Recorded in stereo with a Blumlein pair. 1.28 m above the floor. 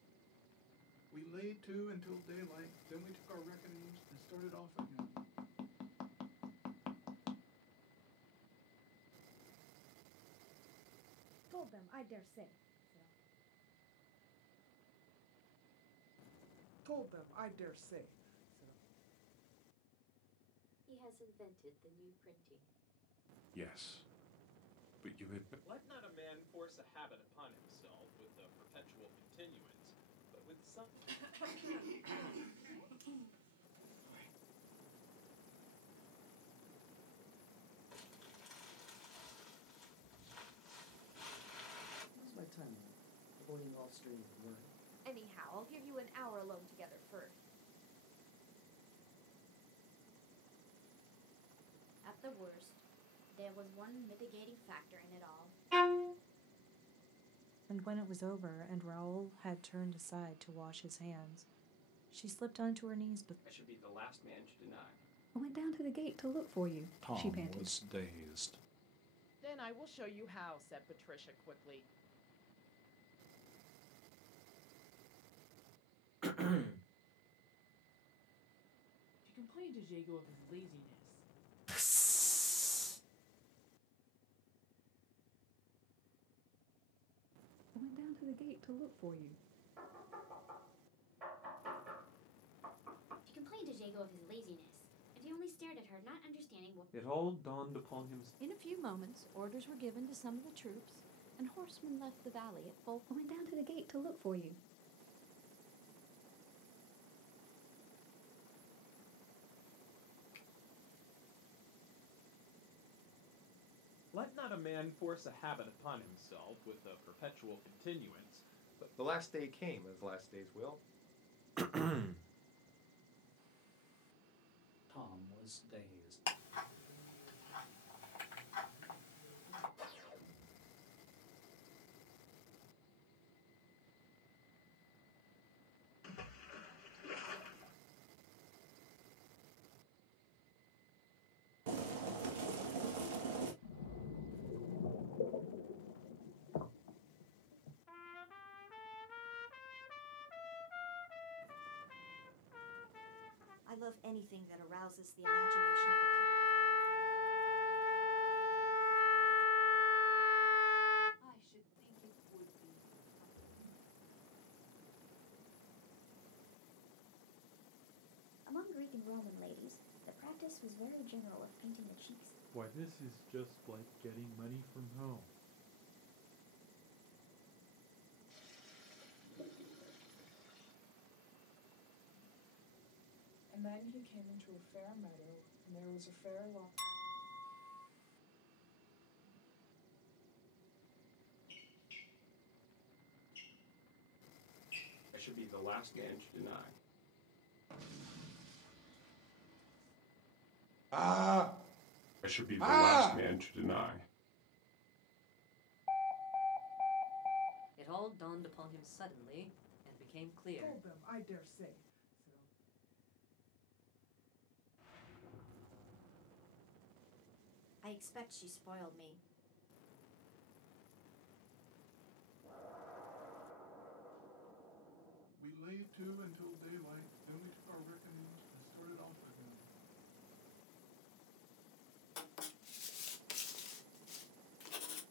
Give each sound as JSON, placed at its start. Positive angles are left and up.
{"t": 1.1, "sound": "a man speaking", "azimuth_deg": -5, "distance_m": 3.0}
{"t": 4.8, "sound": "tapping", "azimuth_deg": 30, "distance_m": 0.9}
{"t": 11.5, "sound": "a woman speaking", "azimuth_deg": -25, "distance_m": 0.7}
{"t": 16.9, "sound": "a woman speaking", "azimuth_deg": -50, "distance_m": 1.1}
{"t": 20.9, "sound": "a woman speaking", "azimuth_deg": 10, "distance_m": 4.0}
{"t": 23.6, "sound": "a man speaking", "azimuth_deg": 5, "distance_m": 1.5}
{"t": 25.6, "sound": "a man speaking", "azimuth_deg": 5, "distance_m": 4.0}
{"t": 30.9, "sound": "throat clearing", "azimuth_deg": -60, "distance_m": 1.3}
{"t": 37.9, "sound": "crumpling", "azimuth_deg": 0, "distance_m": 4.5}
{"t": 42.1, "sound": "a man speaking", "azimuth_deg": 45, "distance_m": 1.4}
{"t": 45.0, "sound": "a woman speaking", "azimuth_deg": -30, "distance_m": 1.0}
{"t": 52.0, "sound": "a woman speaking", "azimuth_deg": -35, "distance_m": 1.2}
{"t": 55.7, "sound": "a violin", "azimuth_deg": -10, "distance_m": 1.0}
{"t": 57.7, "sound": "a woman speaking", "azimuth_deg": -25, "distance_m": 0.6}
{"t": 63.5, "sound": "a man speaking", "azimuth_deg": 40, "distance_m": 2.0}
{"t": 65.3, "sound": "a woman speaking", "azimuth_deg": -10, "distance_m": 0.8}
{"t": 67.0, "sound": "a man speaking", "azimuth_deg": -5, "distance_m": 1.0}
{"t": 69.4, "sound": "a woman speaking", "azimuth_deg": 10, "distance_m": 0.8}
{"t": 76.2, "sound": "throat clearing", "azimuth_deg": -15, "distance_m": 1.8}
{"t": 79.2, "sound": "a woman speaking", "azimuth_deg": 40, "distance_m": 0.9}
{"t": 81.7, "sound": "a hiss", "azimuth_deg": 0, "distance_m": 0.9}
{"t": 87.8, "sound": "a woman speaking", "azimuth_deg": -45, "distance_m": 0.5}
{"t": 89.8, "sound": "knocking", "azimuth_deg": -15, "distance_m": 2.5}
{"t": 93.3, "sound": "a woman speaking", "azimuth_deg": 20, "distance_m": 2.5}
{"t": 96.9, "sound": "a man speaking", "azimuth_deg": 20, "distance_m": 1.1}
{"t": 98.4, "sound": "a woman speaking", "azimuth_deg": -30, "distance_m": 0.8}
{"t": 103.1, "sound": "a woman speaking", "azimuth_deg": -35, "distance_m": 0.8}
{"t": 110.3, "sound": "a finger snap", "azimuth_deg": 60, "distance_m": 1.2}
{"t": 114.1, "sound": "a man speaking", "azimuth_deg": 45, "distance_m": 0.7}
{"t": 119.0, "sound": "a man speaking", "azimuth_deg": 10, "distance_m": 1.5}
{"t": 121.6, "sound": "throat clearing", "azimuth_deg": -20, "distance_m": 0.7}
{"t": 124.9, "sound": "a man speaking", "azimuth_deg": 10, "distance_m": 3.0}
{"t": 126.3, "sound": "ticking", "azimuth_deg": 60, "distance_m": 1.8}
{"t": 129.8, "sound": "a whoosh", "azimuth_deg": 10, "distance_m": 4.0}
{"t": 136.0, "sound": "a splash", "azimuth_deg": 35, "distance_m": 3.5}
{"t": 141.7, "sound": "boiling", "azimuth_deg": -55, "distance_m": 1.3}
{"t": 143.6, "sound": "a splash", "azimuth_deg": 60, "distance_m": 0.8}
{"t": 147.9, "sound": "a trumpet", "azimuth_deg": 20, "distance_m": 1.0}
{"t": 153.7, "sound": "a woman speaking", "azimuth_deg": -45, "distance_m": 1.2}
{"t": 155.2, "sound": "a trumpet", "azimuth_deg": 60, "distance_m": 1.6}
{"t": 161.2, "sound": "a woman speaking", "azimuth_deg": 35, "distance_m": 4.0}
{"t": 163.4, "sound": "a splash", "azimuth_deg": -65, "distance_m": 1.3}
{"t": 168.5, "sound": "a woman speaking", "azimuth_deg": 60, "distance_m": 0.8}
{"t": 172.5, "sound": "a man speaking", "azimuth_deg": -25, "distance_m": 0.8}
{"t": 178.3, "sound": "a toilet flushing", "azimuth_deg": 10, "distance_m": 4.0}
{"t": 183.5, "sound": "a woman speaking", "azimuth_deg": 30, "distance_m": 3.5}
{"t": 186.8, "sound": "a clink", "azimuth_deg": 0, "distance_m": 4.5}
{"t": 191.5, "sound": "a squeak", "azimuth_deg": 65, "distance_m": 1.4}
{"t": 195.1, "sound": "a man speaking", "azimuth_deg": 70, "distance_m": 1.1}
{"t": 197.7, "sound": "an explosion", "azimuth_deg": -35, "distance_m": 1.7}
{"t": 200.9, "sound": "a scream", "azimuth_deg": -25, "distance_m": 1.0}
{"t": 202.2, "sound": "a man speaking", "azimuth_deg": -15, "distance_m": 2.5}
{"t": 205.9, "sound": "an alarm", "azimuth_deg": 5, "distance_m": 1.2}
{"t": 207.8, "sound": "a man speaking", "azimuth_deg": 35, "distance_m": 1.5}
{"t": 210.6, "sound": "a woman speaking", "azimuth_deg": 55, "distance_m": 1.8}
{"t": 214.8, "sound": "a whoosh", "azimuth_deg": 30, "distance_m": 1.6}
{"t": 217.8, "sound": "a woman speaking", "azimuth_deg": 5, "distance_m": 1.9}
{"t": 222.4, "sound": "an explosion", "azimuth_deg": 0, "distance_m": 3.0}
{"t": 225.4, "sound": "a man speaking", "azimuth_deg": -65, "distance_m": 1.9}
{"t": 232.2, "sound": "writing", "azimuth_deg": 40, "distance_m": 1.1}